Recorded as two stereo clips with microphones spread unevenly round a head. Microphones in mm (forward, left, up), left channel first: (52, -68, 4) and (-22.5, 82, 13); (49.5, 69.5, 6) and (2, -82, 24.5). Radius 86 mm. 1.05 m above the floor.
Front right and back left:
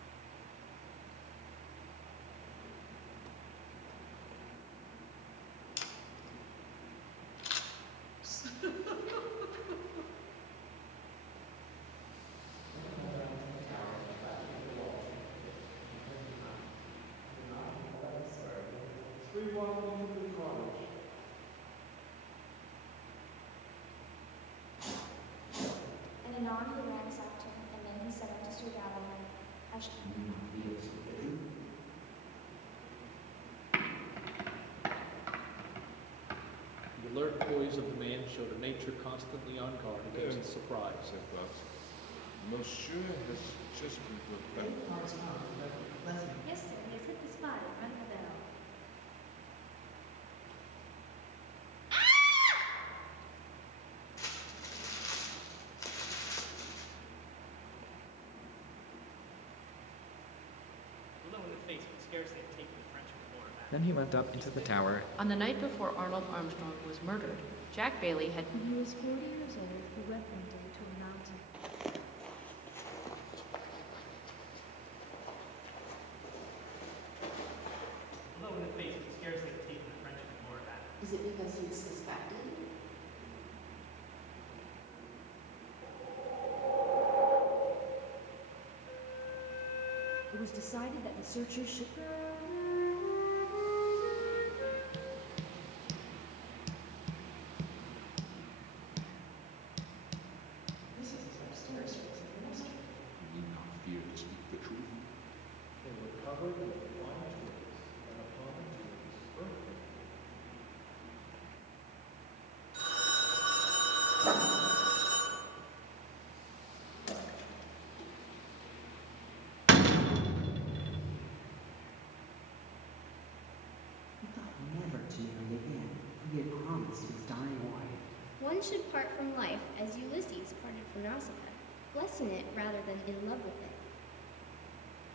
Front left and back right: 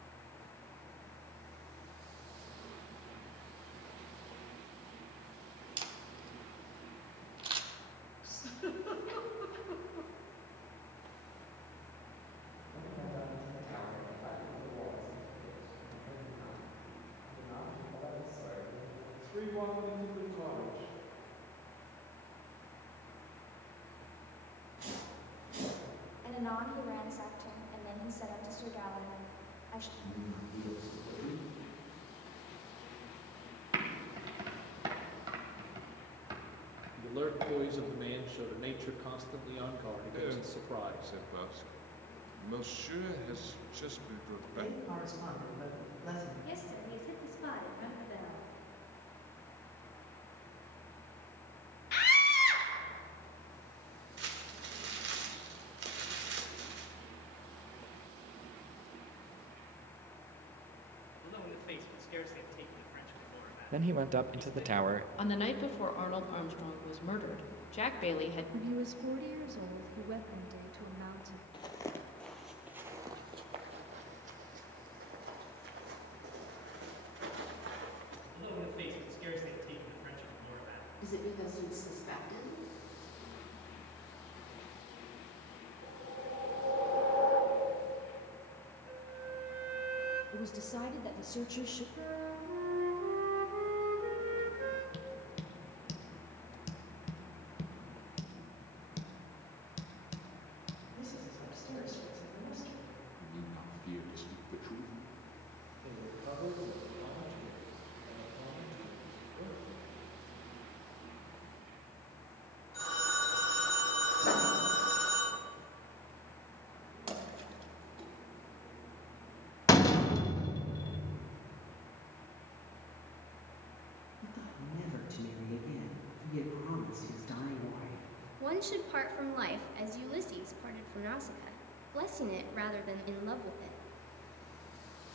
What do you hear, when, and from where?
5.8 s a camera shutter: 50° right, 1.4 m
8.2 s a giggle: 155° left, 1.7 m
12.7 s a man speaking: 150° left, 6.5 m
19.1 s a man speaking: 175° right, 3.5 m
24.8 s footsteps: 155° right, 8 m
26.2 s a woman speaking: straight ahead, 4.5 m
30.0 s a man speaking: 65° left, 8 m
33.7 s typing on a keyboard: 170° right, 1.7 m
37.0 s a man speaking: straight behind, 1.6 m
40.1 s a man speaking: 105° right, 1.2 m
44.5 s a man speaking: 160° left, 7 m
46.5 s a woman speaking: 100° left, 2.5 m
51.9 s a scream: 55° left, 2 m
54.2 s crumpling: 135° right, 2 m
61.1 s a man speaking: 60° left, 2 m
63.7 s a man speaking: 65° right, 0.6 m
65.2 s a woman speaking: 25° left, 1.3 m
68.5 s a woman speaking: 90° right, 1.4 m
71.5 s footsteps: 55° left, 1.1 m; by 78.2 s 120° right, 3.5 m
78.2 s a man speaking: 145° right, 6 m
81.0 s a woman speaking: 60° left, 3 m
85.8 s a whoosh: 80° left, 2 m
88.8 s a flute: 25° right, 2.5 m
90.3 s a woman speaking: 10° left, 1.4 m
92.0 s a flute: 105° right, 1.8 m
94.9 s tapping: 115° left, 0.9 m
100.9 s a woman speaking: 110° left, 8 m
103.2 s a man speaking: 135° left, 2.5 m
105.8 s a man speaking: 145° right, 3.5 m
112.7 s a phone ringing: 145° left, 6.5 m
114.2 s writing: 40° left, 2 m
117.1 s a splash: 50° right, 4 m
119.7 s a door slam: 145° left, 0.7 m
124.2 s a woman speaking: 45° left, 1.9 m
128.4 s a woman speaking: 100° right, 1.1 m